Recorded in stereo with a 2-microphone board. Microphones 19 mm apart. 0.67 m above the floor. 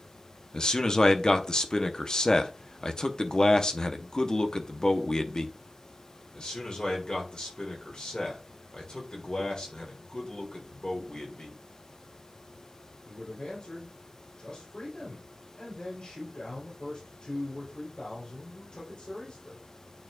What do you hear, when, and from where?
0.5 s a man speaking: 40° left (ahead or behind), 0.8 m
6.3 s a man speaking: 55° left (ahead or behind), 1.9 m
13.1 s a man speaking: 70° left (ahead or behind), 3 m